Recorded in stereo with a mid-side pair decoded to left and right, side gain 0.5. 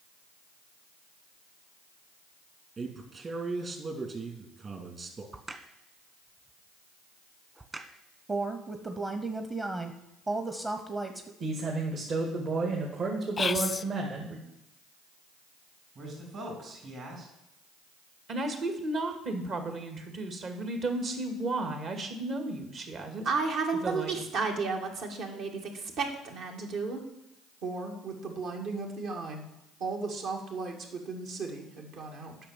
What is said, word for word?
A precarious liberty, Commons spoke. Or, with the blinding of the eye, all the soft lights... These having bestowed the boy in accordance with yes. the Lord's commandment. Where's the folks? He asked. And as we've not been properly introduced, I really don't see why I should know you, she added. I haven't the least idea what such young ladies expect a man to do. For, with the blinding of the eye, all the soft lights within the city had gone out.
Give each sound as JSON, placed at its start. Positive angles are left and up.
{"t": 2.8, "sound": "a man speaking", "azimuth_deg": -40, "distance_m": 2.5}
{"t": 5.3, "sound": "a crack", "azimuth_deg": -20, "distance_m": 1.2}
{"t": 8.3, "sound": "a woman speaking", "azimuth_deg": -25, "distance_m": 1.0}
{"t": 11.4, "sound": "a man speaking", "azimuth_deg": -55, "distance_m": 2.0}
{"t": 13.4, "sound": "whispering", "azimuth_deg": 30, "distance_m": 0.6}
{"t": 15.9, "sound": "a man speaking", "azimuth_deg": -50, "distance_m": 3.5}
{"t": 18.3, "sound": "a woman speaking", "azimuth_deg": -55, "distance_m": 2.0}
{"t": 23.2, "sound": "a woman speaking", "azimuth_deg": -70, "distance_m": 2.0}
{"t": 27.6, "sound": "a woman speaking", "azimuth_deg": -70, "distance_m": 2.5}